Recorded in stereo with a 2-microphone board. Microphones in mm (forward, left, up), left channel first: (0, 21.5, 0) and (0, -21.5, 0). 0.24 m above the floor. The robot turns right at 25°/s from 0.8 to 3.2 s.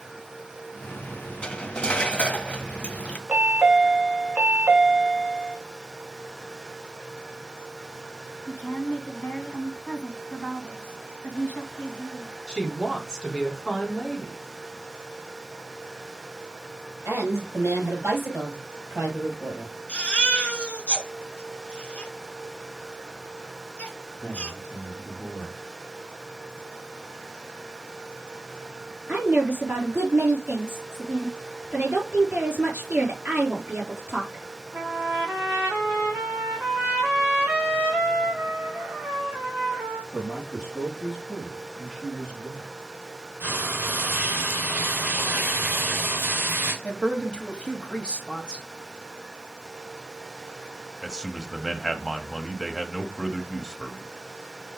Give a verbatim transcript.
He can make it very unpleasant for Balder, but he's okay too. She wants to be a fine lady. And the man had a bicycle, cried the reporter. I'm nervous about a good many things, said Ian, but I don't think there is much fear that I won't be able to talk. The microscope was full, and she was wet. And burned into a few grease spots. As soon as the men had my money, they had no further use for me.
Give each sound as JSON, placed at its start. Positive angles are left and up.
{"t": 1.4, "sound": "cutlery clinking", "azimuth_deg": 40, "distance_m": 0.7}
{"t": 3.3, "sound": "a chime", "side_deg": -40, "distance_m": 1.1}
{"t": 8.5, "sound": "a woman speaking", "side_deg": 45, "distance_m": 1.7}
{"t": 12.5, "sound": "a woman speaking", "side_deg": 10, "distance_m": 2.5}
{"t": 17.1, "sound": "a woman speaking", "side_deg": -55, "distance_m": 4.5}
{"t": 19.9, "sound": "a baby crying", "side_deg": 35, "distance_m": 2.5}
{"t": 24.2, "sound": "a man speaking", "side_deg": 40, "distance_m": 2.0}
{"t": 29.1, "sound": "a woman speaking", "side_deg": -35, "distance_m": 4.0}
{"t": 34.7, "sound": "a trumpet", "side_deg": -45, "distance_m": 3.5}
{"t": 40.1, "sound": "a man speaking", "side_deg": -30, "distance_m": 3.0}
{"t": 43.4, "sound": "frying", "side_deg": -50, "distance_m": 3.0}
{"t": 46.8, "sound": "a woman speaking", "side_deg": 25, "distance_m": 1.4}
{"t": 51.0, "sound": "a man speaking", "side_deg": 15, "distance_m": 1.0}